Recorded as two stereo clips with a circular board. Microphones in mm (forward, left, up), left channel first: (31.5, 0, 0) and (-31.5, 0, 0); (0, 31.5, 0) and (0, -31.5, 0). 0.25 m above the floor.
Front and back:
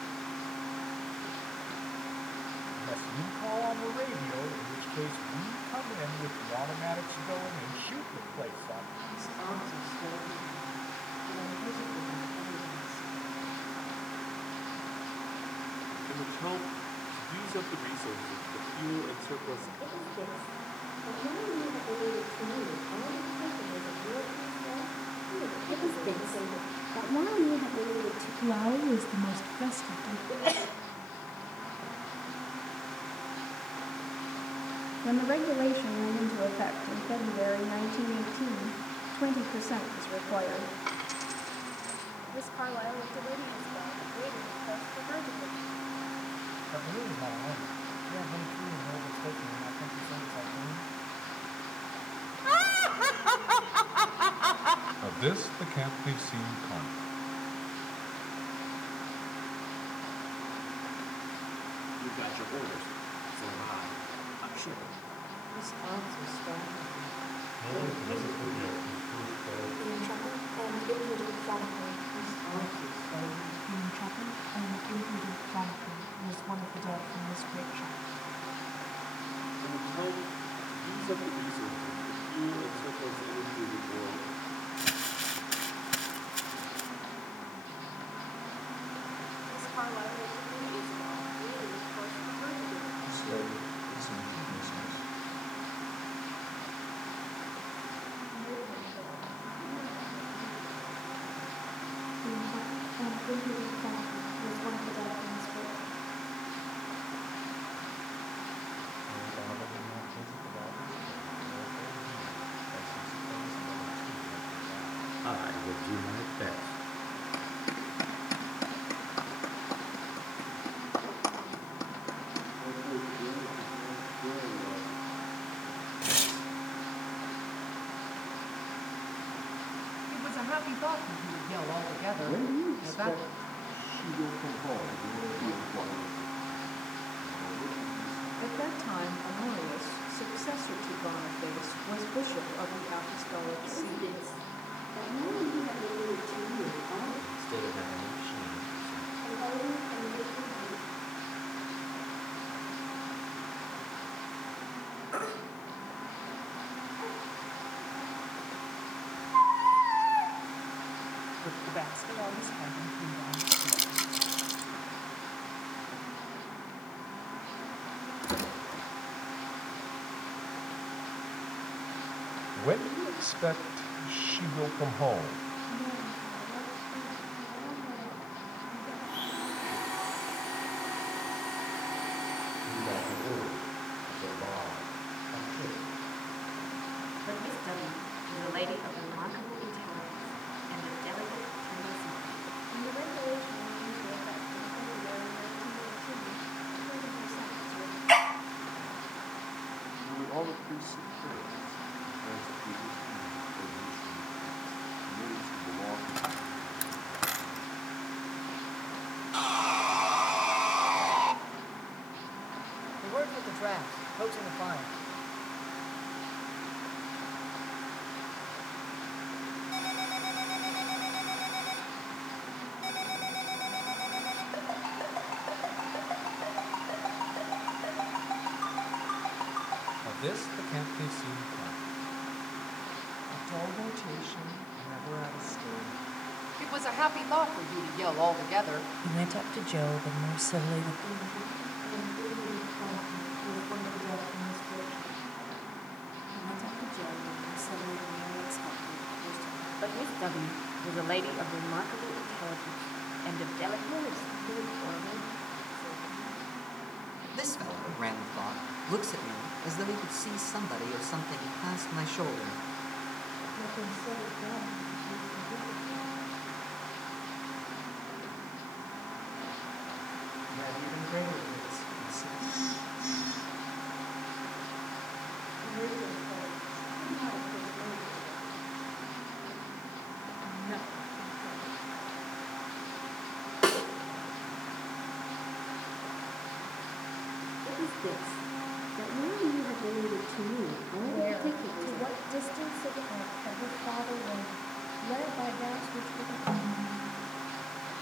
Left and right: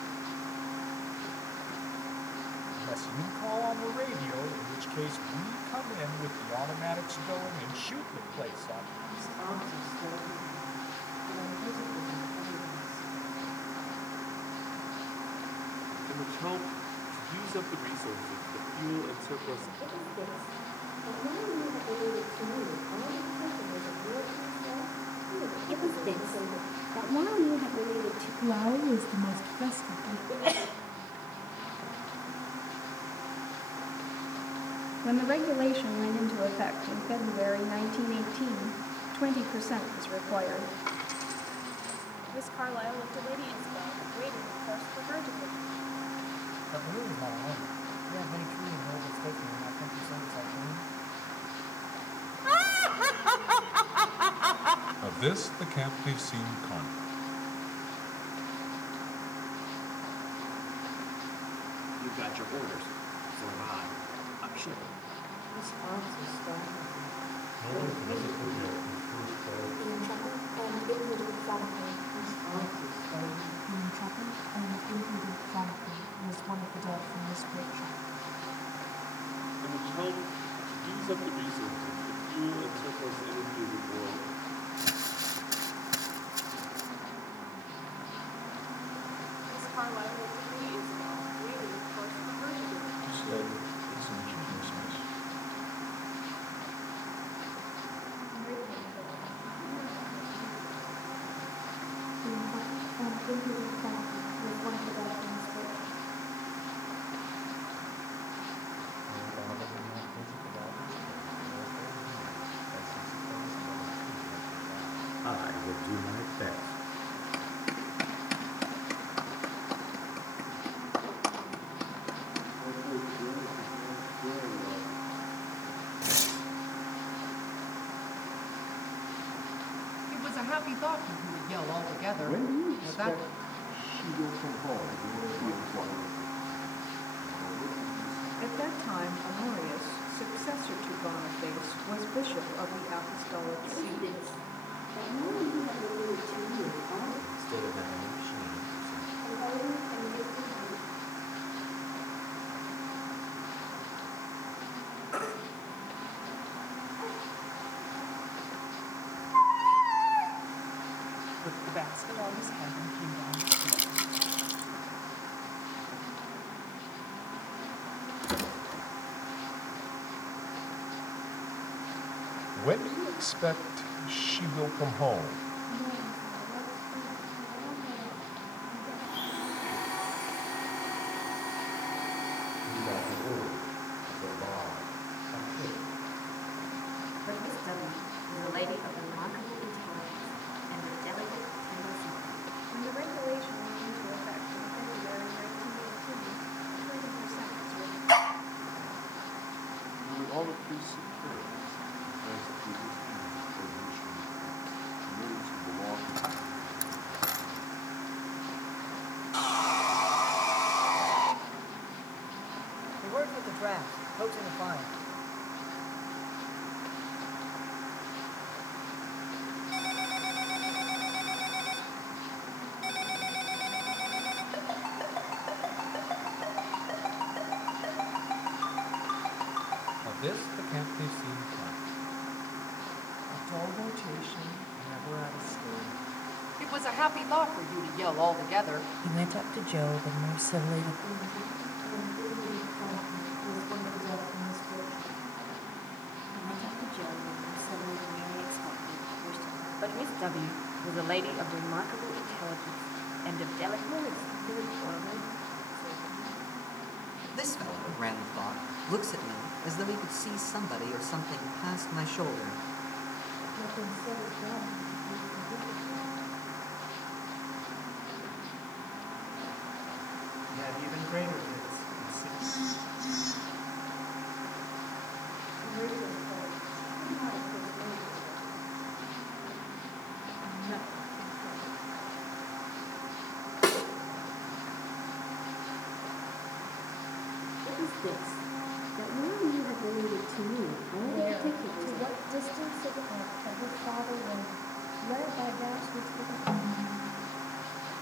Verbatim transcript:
Unless you call on the radio, in which case we come in with the automatics going and shoot the place up. These arms are steady, but I'm visible in every It would help to use up the resources, the fuel and surplus. It is this. But when you have related to me, all the customers of your piece now, it was this. But while you have related to Flower is the most festive day. When the regulation went into effect in February nineteen eighteen, twenty percent was required. Miss Carlisle looked a lady inspo, waited, of course, for her to leave. But Marie is not alone. We have many true and noble statesmen in our country service like me. Of this, the captive seemed confident. You've got your orders. So have I. I'm sure. This arms is strong. No one can ever forget his first call. In trouble and included Jonathan. This arms is strong. In trouble and included Jonathan was one of the dead from this great shop. It would help to use up the resources, the fuel and surplus energy of the world. Miss Carlisle looked at me years ago, really, of course, for her to do it. Steady. It's ingeniousness. And including Jonathan was one of the dead from this great shop. I will do my best. It was a happy thought for you to yell all together. When do you expect she will come home? At that time, Honorius, successor to Boniface, was bishop of the Apostolic See. State of Revolution. With the basket on his head and came down the street. When do you expect she will come home? But Miss W was a lady of remarkable intelligence and a delicate, tender soul. When the regulation went into effect in February nineteen eighteen, twenty percent was required. With all the priests and prayers, as the people's Prohibition Act, committed to belong to the word with the drafts, coaxing the fine. This the captive seemed kind. A dull rotation, never out of steam. It was a happy thought for you to yell all together. He went up to Job and more civilly than He went up to Job and more civilly than Mary expected. But Miss W was a lady of remarkable intelligence and of delicate good form. This fellow, Randall thought, looks at me as though he could see somebody or something past my shoulder. He had even greater wits and sense. What is this? That now you have related to me all the particulars. To what distance of the earth that her father went, led by vows which were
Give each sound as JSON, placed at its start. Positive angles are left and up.
{"t": 2.8, "sound": "a man speaking", "azimuth_deg": -175, "distance_m": 1.0}
{"t": 9.1, "sound": "a woman speaking", "azimuth_deg": -25, "distance_m": 8.0}
{"t": 16.1, "sound": "a man speaking", "azimuth_deg": -40, "distance_m": 1.9}
{"t": 19.8, "sound": "a woman speaking", "azimuth_deg": -45, "distance_m": 3.0}
{"t": 25.7, "sound": "a woman speaking", "azimuth_deg": -25, "distance_m": 3.0}
{"t": 28.4, "sound": "a woman speaking", "azimuth_deg": -95, "distance_m": 1.5}
{"t": 30.3, "sound": "a sneeze", "azimuth_deg": -40, "distance_m": 2.0}
{"t": 35.0, "sound": "a woman speaking", "azimuth_deg": 10, "distance_m": 1.5}
{"t": 40.9, "sound": "a dropped coin", "azimuth_deg": 90, "distance_m": 6.0}
{"t": 42.3, "sound": "a woman speaking", "azimuth_deg": 0, "distance_m": 1.3}
{"t": 46.7, "sound": "a man speaking", "azimuth_deg": 125, "distance_m": 1.2}
{"t": 52.4, "sound": "laughter", "azimuth_deg": -55, "distance_m": 1.1}
{"t": 55.0, "sound": "a man speaking", "azimuth_deg": -170, "distance_m": 1.0}
{"t": 62.0, "sound": "a man speaking", "azimuth_deg": -25, "distance_m": 2.5}
{"t": 65.5, "sound": "a woman speaking", "azimuth_deg": 100, "distance_m": 4.0}
{"t": 67.6, "sound": "a man speaking", "azimuth_deg": 95, "distance_m": 6.5}
{"t": 69.8, "sound": "a woman speaking", "azimuth_deg": 90, "distance_m": 6.5}
{"t": 72.1, "sound": "a woman speaking", "azimuth_deg": -20, "distance_m": 5.0}
{"t": 73.7, "sound": "a woman speaking", "azimuth_deg": -65, "distance_m": 2.0}
{"t": 79.6, "sound": "a man speaking", "azimuth_deg": -15, "distance_m": 6.5}
{"t": 84.8, "sound": "crumpling", "azimuth_deg": -85, "distance_m": 1.1}
{"t": 89.5, "sound": "a woman speaking", "azimuth_deg": -30, "distance_m": 3.0}
{"t": 93.0, "sound": "a man speaking", "azimuth_deg": 20, "distance_m": 6.5}
{"t": 98.3, "sound": "a woman speaking", "azimuth_deg": 55, "distance_m": 4.0}
{"t": 102.2, "sound": "a woman speaking", "azimuth_deg": 20, "distance_m": 10.0}
{"t": 109.1, "sound": "a man speaking", "azimuth_deg": -45, "distance_m": 7.5}
{"t": 115.2, "sound": "a man speaking", "azimuth_deg": 120, "distance_m": 3.5}
{"t": 117.3, "sound": "a clap", "azimuth_deg": 5, "distance_m": 4.5}
{"t": 122.6, "sound": "a man speaking", "azimuth_deg": 60, "distance_m": 3.5}
{"t": 126.0, "sound": "tearing paper", "azimuth_deg": -55, "distance_m": 3.0}
{"t": 130.1, "sound": "a woman speaking", "azimuth_deg": 160, "distance_m": 1.4}
{"t": 132.2, "sound": "a man speaking", "azimuth_deg": 35, "distance_m": 1.9}
{"t": 134.9, "sound": "a man speaking", "azimuth_deg": -5, "distance_m": 9.5}
{"t": 138.4, "sound": "a woman speaking", "azimuth_deg": 35, "distance_m": 3.0}
{"t": 143.6, "sound": "a woman speaking", "azimuth_deg": 80, "distance_m": 8.0}
{"t": 147.2, "sound": "a man speaking", "azimuth_deg": -50, "distance_m": 2.5}
{"t": 149.2, "sound": "a woman speaking", "azimuth_deg": 105, "distance_m": 5.5}
{"t": 155.1, "sound": "a baby crying", "azimuth_deg": 55, "distance_m": 4.0}
{"t": 161.3, "sound": "a woman speaking", "azimuth_deg": -40, "distance_m": 1.1}
{"t": 163.3, "sound": "crumpling", "azimuth_deg": -95, "distance_m": 1.6}
{"t": 168.2, "sound": "tearing paper", "azimuth_deg": -5, "distance_m": 4.0}
{"t": 172.6, "sound": "a man speaking", "azimuth_deg": 160, "distance_m": 0.9}
{"t": 175.7, "sound": "a woman speaking", "azimuth_deg": 0, "distance_m": 5.0}
{"t": 179.0, "sound": "a blender", "azimuth_deg": 85, "distance_m": 4.5}
{"t": 182.7, "sound": "a man speaking", "azimuth_deg": 90, "distance_m": 8.0}
{"t": 187.3, "sound": "a woman speaking", "azimuth_deg": 110, "distance_m": 3.5}
{"t": 192.7, "sound": "a woman speaking", "azimuth_deg": -15, "distance_m": 5.0}
{"t": 198.1, "sound": "a dog barking", "azimuth_deg": 85, "distance_m": 1.3}
{"t": 200.1, "sound": "a man speaking", "azimuth_deg": 45, "distance_m": 1.5}
{"t": 206.1, "sound": "a dropped coin", "azimuth_deg": -95, "distance_m": 0.9}
{"t": 209.3, "sound": "sawing", "azimuth_deg": 105, "distance_m": 1.1}
{"t": 213.0, "sound": "a man speaking", "azimuth_deg": -80, "distance_m": 1.0}
{"t": 219.7, "sound": "a ringtone", "azimuth_deg": -5, "distance_m": 3.0}
{"t": 224.5, "sound": "a ringtone", "azimuth_deg": 50, "distance_m": 8.0}
{"t": 230.1, "sound": "a man speaking", "azimuth_deg": -105, "distance_m": 0.9}
{"t": 233.3, "sound": "a woman speaking", "azimuth_deg": 125, "distance_m": 1.5}
{"t": 236.6, "sound": "a woman speaking", "azimuth_deg": 85, "distance_m": 1.4}
{"t": 239.0, "sound": "a woman speaking", "azimuth_deg": -80, "distance_m": 1.0}
{"t": 241.0, "sound": "a woman speaking", "azimuth_deg": 110, "distance_m": 5.5}
{"t": 246.3, "sound": "a woman speaking", "azimuth_deg": 30, "distance_m": 2.0}
{"t": 249.8, "sound": "a woman speaking", "azimuth_deg": -45, "distance_m": 1.1}
{"t": 253.9, "sound": "a woman speaking", "azimuth_deg": 30, "distance_m": 5.5}
{"t": 257.3, "sound": "a man speaking", "azimuth_deg": 105, "distance_m": 2.0}
{"t": 263.6, "sound": "a woman speaking", "azimuth_deg": 20, "distance_m": 7.5}
{"t": 270.5, "sound": "a man speaking", "azimuth_deg": 35, "distance_m": 4.0}
{"t": 272.4, "sound": "a phone buzzing", "azimuth_deg": 55, "distance_m": 9.5}
{"t": 275.6, "sound": "a woman speaking", "azimuth_deg": 75, "distance_m": 9.5}
{"t": 280.4, "sound": "a woman speaking", "azimuth_deg": 100, "distance_m": 3.5}
{"t": 283.6, "sound": "a snare drum", "azimuth_deg": 80, "distance_m": 2.5}
{"t": 287.6, "sound": "a woman speaking", "azimuth_deg": 120, "distance_m": 4.0}
{"t": 291.1, "sound": "a woman speaking", "azimuth_deg": -55, "distance_m": 3.5}
{"t": 296.5, "sound": "a snare drum", "azimuth_deg": -145, "distance_m": 0.6}